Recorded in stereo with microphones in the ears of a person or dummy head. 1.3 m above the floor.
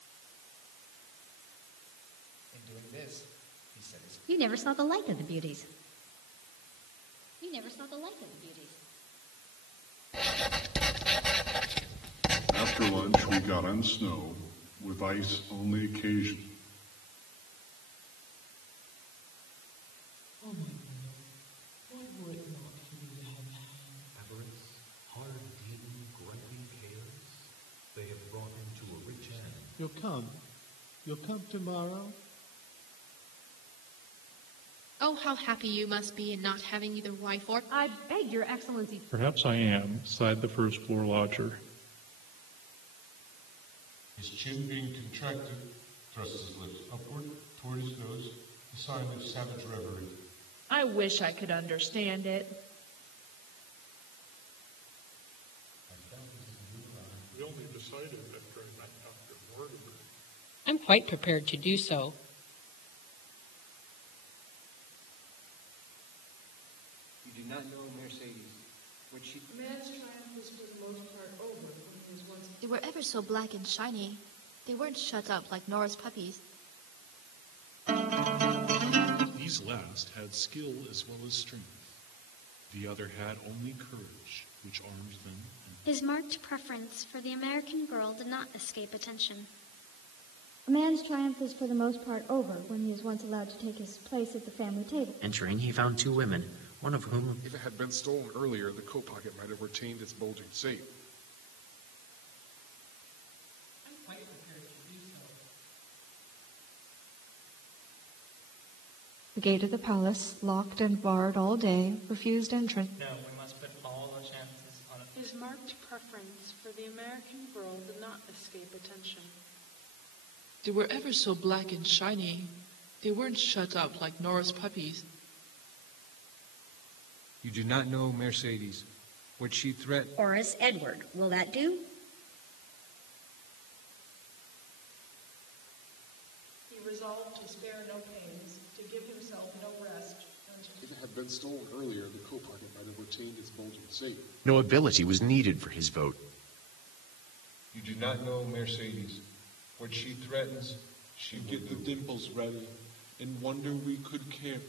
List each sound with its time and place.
2.5 s a man speaking: 30° right (ahead or behind), 7 m
4.3 s a woman speaking: 75° right (ahead or behind), 1.3 m
7.4 s a woman speaking: 25° right (ahead or behind), 3 m
10.1 s writing: 5° left (ahead or behind), 1.8 m
12.5 s a man speaking: 10° left (ahead or behind), 3 m
20.4 s a woman speaking: 30° left (ahead or behind), 5.5 m
24.1 s a man speaking: 80° right, 4.5 m
29.8 s a man speaking: 35° left (ahead or behind), 1.1 m
35.0 s a woman speaking: 65° right (ahead or behind), 1.7 m
37.7 s a woman speaking: 75° right (ahead or behind), 1.3 m
39.1 s a man speaking: 40° right (ahead or behind), 0.9 m
44.2 s a man speaking: 20° right (ahead or behind), 5 m
50.7 s a woman speaking: 40° right (ahead or behind), 1.3 m
55.9 s a man speaking: 30° right (ahead or behind), 8 m
57.3 s a man speaking: 55° right (ahead or behind), 4 m
60.7 s a woman speaking: 35° left (ahead or behind), 0.5 m
67.2 s a man speaking: 50° right (ahead or behind), 3.5 m
69.5 s a woman speaking: 70° right (ahead or behind), 6 m
72.6 s a woman speaking: 75° right (ahead or behind), 1.0 m
77.9 s a guitar: 35° right (ahead or behind), 1.7 m
79.4 s a man speaking: 60° right (ahead or behind), 2 m
85.9 s a woman speaking: 70° left (ahead or behind), 1.0 m
90.7 s a woman speaking: 15° right (ahead or behind), 1.4 m
95.2 s a man speaking: 70° right (ahead or behind), 1.6 m
97.5 s a man speaking: 65° right (ahead or behind), 1.4 m
103.8 s a woman speaking: 80° right, 9 m
109.4 s a woman speaking: 20° right (ahead or behind), 0.7 m
113.0 s a man speaking: 60° right (ahead or behind), 6.5 m
115.2 s a woman speaking: 5° right (ahead or behind), 4.5 m
120.7 s a woman speaking: 65° right (ahead or behind), 1.6 m
127.4 s a man speaking: 65° right (ahead or behind), 0.9 m
130.2 s a woman speaking: 50° right (ahead or behind), 1.2 m
136.7 s a woman speaking: 80° right, 6.5 m
140.8 s a man speaking: 25° left (ahead or behind), 2 m
144.4 s a man speaking: 75° right (ahead or behind), 0.7 m
147.7 s a man speaking: 5° left (ahead or behind), 5 m
151.3 s a man speaking: 35° right (ahead or behind), 2.5 m